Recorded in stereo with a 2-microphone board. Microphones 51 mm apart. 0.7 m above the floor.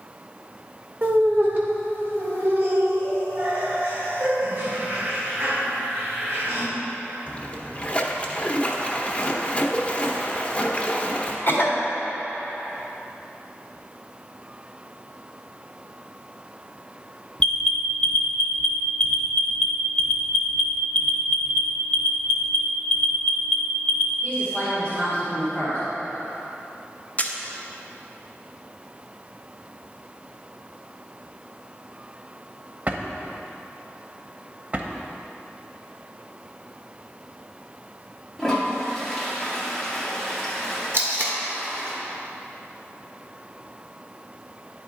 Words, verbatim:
Use the slide response from the cart.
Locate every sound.
1.0 s laughter: 40° right (ahead or behind), 1.8 m
7.3 s a splash: 25° left (ahead or behind), 0.8 m
11.5 s a cough: 55° left (ahead or behind), 1.5 m
17.4 s an alarm: 25° left (ahead or behind), 0.7 m
24.2 s a woman speaking: 30° left (ahead or behind), 2.0 m
27.2 s a camera shutter: 35° left (ahead or behind), 0.6 m
32.9 s a drawer: 35° right (ahead or behind), 0.6 m
38.4 s a toilet flushing: 10° left (ahead or behind), 1.5 m
40.9 s tape being pulled: 45° right (ahead or behind), 1.5 m